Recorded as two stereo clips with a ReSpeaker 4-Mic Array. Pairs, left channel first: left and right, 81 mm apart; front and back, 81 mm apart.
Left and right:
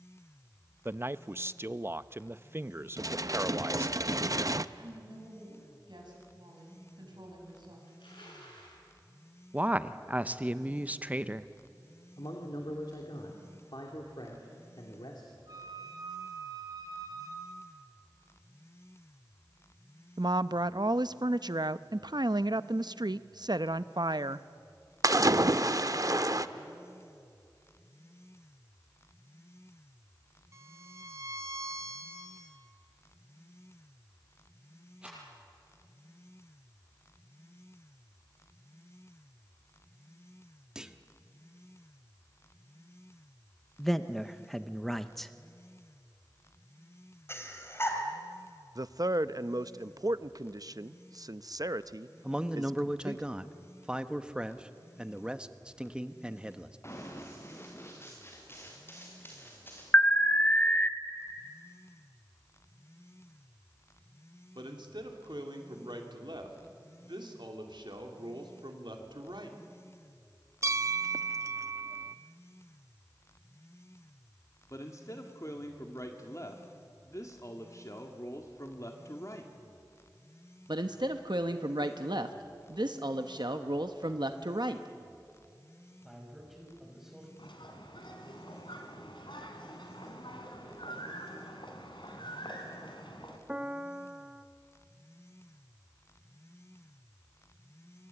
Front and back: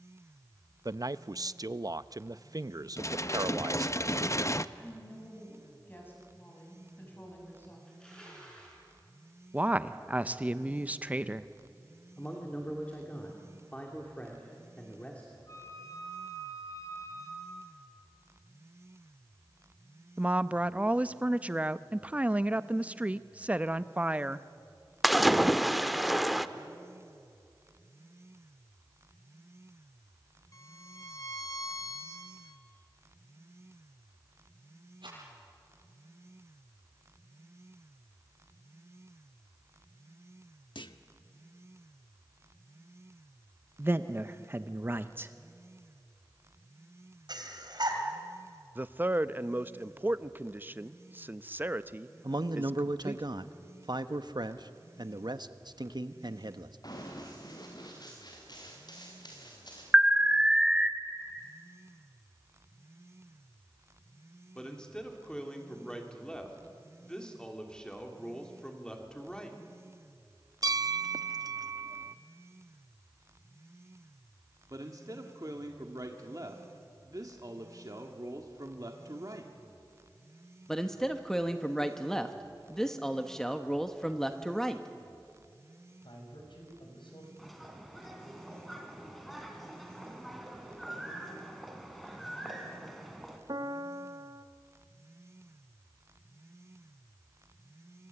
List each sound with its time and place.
0.8 s a man speaking: 145° right, 0.5 m
3.0 s dishes clattering: 50° right, 0.6 m
4.8 s a woman speaking: 65° right, 7.5 m
7.9 s crushing: 80° left, 7.5 m
9.5 s a woman speaking: 135° right, 0.7 m
12.2 s a man speaking: 70° left, 2.5 m
15.5 s a flute: 50° right, 3 m
20.2 s a woman speaking: 110° right, 0.6 m
25.0 s a splash: 90° right, 0.6 m
30.5 s a violin: 40° right, 2.0 m
35.0 s a rattle: 165° right, 8.5 m
40.8 s a clunk: 10° right, 1.0 m
43.8 s a man speaking: 175° left, 0.7 m
47.3 s breathing: 150° left, 3 m
48.8 s a man speaking: 120° right, 0.6 m
52.2 s a man speaking: 165° right, 1.0 m
56.8 s running footsteps: 35° left, 4.5 m; by 59.8 s 25° left, 6 m
59.9 s an alarm: 115° left, 1.1 m
64.5 s a man speaking: 80° right, 3 m
70.6 s a bell: 140° right, 0.7 m
74.7 s a man speaking: 140° left, 1.8 m
80.7 s a man speaking: 85° right, 1.0 m
86.0 s a man speaking: 5° right, 6 m
87.4 s a bird: 90° left, 3 m
93.5 s a piano: 165° right, 1.0 m